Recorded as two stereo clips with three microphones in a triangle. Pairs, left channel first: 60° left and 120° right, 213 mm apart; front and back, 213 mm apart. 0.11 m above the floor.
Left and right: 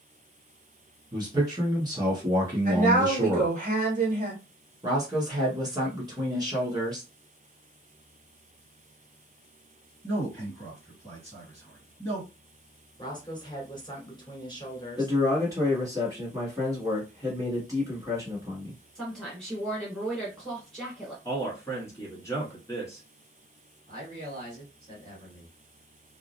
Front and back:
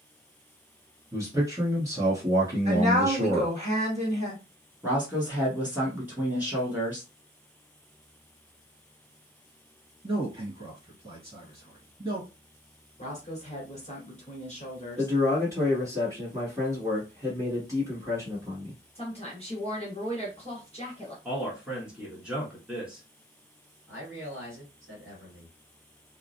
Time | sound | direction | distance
1.1 | a man speaking | 140° right | 1.1 m
2.6 | a woman speaking | 140° right | 1.6 m
4.8 | a woman speaking | 115° right | 1.1 m
10.0 | a man speaking | 135° left | 1.6 m
13.0 | a woman speaking | 10° left | 1.3 m
15.0 | a man speaking | 145° right | 1.7 m
18.9 | a woman speaking | 25° right | 1.6 m
21.2 | a man speaking | 100° left | 1.1 m
23.9 | a man speaking | 90° left | 1.7 m